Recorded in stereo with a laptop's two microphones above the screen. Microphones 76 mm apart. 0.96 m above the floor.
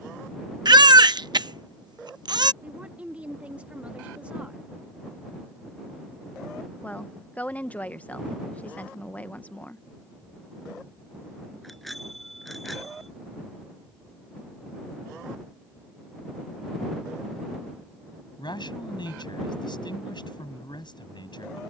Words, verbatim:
We want Indian things for Mother's Bazaar. Well, go and enjoy yourself. She sent him away once more. Rational nature is distinguished from the rest of nature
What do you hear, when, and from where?
0.7 s a baby crying: 70° right (ahead or behind)
2.6 s a woman speaking: 15° right (ahead or behind)
6.8 s a woman speaking: 20° left (ahead or behind)
11.6 s a bicycle bell: centre (ahead or behind)
18.4 s a man speaking: 85° left